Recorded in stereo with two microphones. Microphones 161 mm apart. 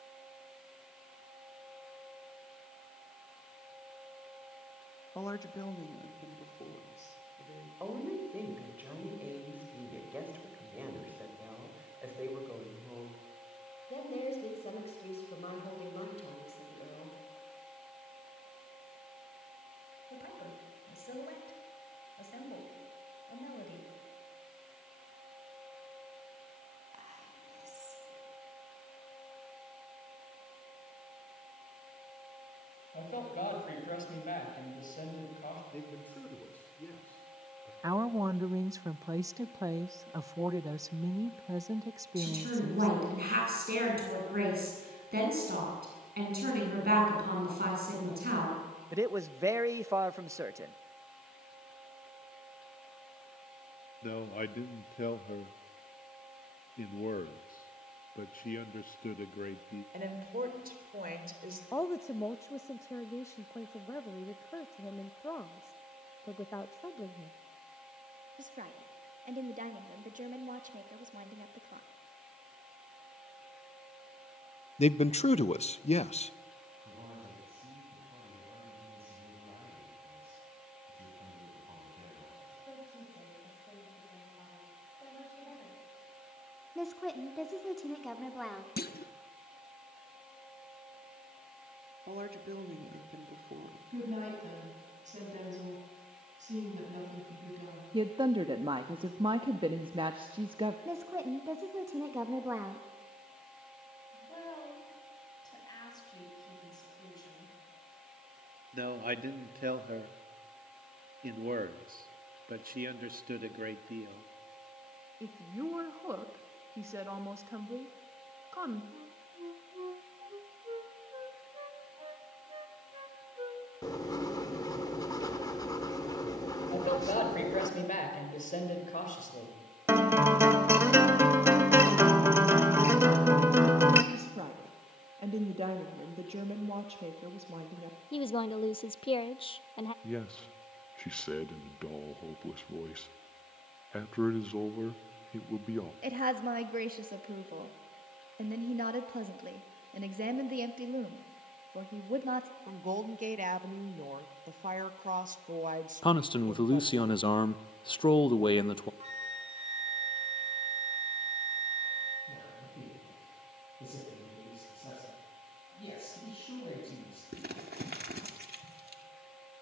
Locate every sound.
5.2 s a woman speaking: 15° left (ahead or behind), 1.1 m; by 7.7 s 50° left (ahead or behind), 4 m
7.8 s a woman speaking: 10° right (ahead or behind), 5.5 m
13.9 s a woman speaking: 40° left (ahead or behind), 4 m
20.1 s a woman speaking: 75° left (ahead or behind), 5 m
26.9 s whispering: 45° right (ahead or behind), 6.5 m
32.9 s a man speaking: 55° left (ahead or behind), 5.5 m
35.7 s a man speaking: 10° left (ahead or behind), 3 m
37.8 s a woman speaking: 20° right (ahead or behind), 0.6 m
42.2 s a woman speaking: 70° right (ahead or behind), 9 m
48.9 s a man speaking: 20° right (ahead or behind), 0.6 m
54.0 s a man speaking: 60° left (ahead or behind), 0.6 m
59.9 s a woman speaking: 65° right (ahead or behind), 3.5 m
61.7 s a woman speaking: 15° left (ahead or behind), 0.7 m
68.4 s a woman speaking: 55° right (ahead or behind), 1.7 m
74.8 s a man speaking: 40° left (ahead or behind), 0.6 m
76.8 s a man speaking: 35° right (ahead or behind), 5.5 m
82.7 s a woman speaking: 15° left (ahead or behind), 6.5 m
86.8 s a woman speaking: centre (ahead or behind), 1.8 m
88.8 s a clunk: 75° left (ahead or behind), 0.8 m
92.1 s a woman speaking: 70° right (ahead or behind), 1.6 m
93.9 s a woman speaking: 50° right (ahead or behind), 9 m
97.9 s a woman speaking: 30° right (ahead or behind), 1.1 m
100.8 s a woman speaking: 15° right (ahead or behind), 1.4 m
104.1 s a woman speaking: 25° left (ahead or behind), 7.5 m
108.7 s a man speaking: 60° right (ahead or behind), 1.2 m
115.2 s a woman speaking: 15° right (ahead or behind), 1.7 m
118.9 s a flute: 35° right (ahead or behind), 1.5 m
123.8 s writing: 20° left (ahead or behind), 1.7 m
126.7 s a man speaking: 55° left (ahead or behind), 4.5 m
129.9 s a guitar: 15° right (ahead or behind), 1.5 m
134.1 s a woman speaking: 40° right (ahead or behind), 1.6 m
138.1 s a woman speaking: 35° left (ahead or behind), 0.5 m
140.0 s a man speaking: 5° left (ahead or behind), 0.9 m
146.0 s a woman speaking: 60° right (ahead or behind), 1.7 m
152.7 s a woman speaking: 55° right (ahead or behind), 1.0 m
156.0 s a man speaking: 30° left (ahead or behind), 0.6 m
159.0 s a flute: 45° right (ahead or behind), 3.5 m
162.3 s a man speaking: 35° left (ahead or behind), 6.5 m
167.3 s crumpling: 80° right, 2 m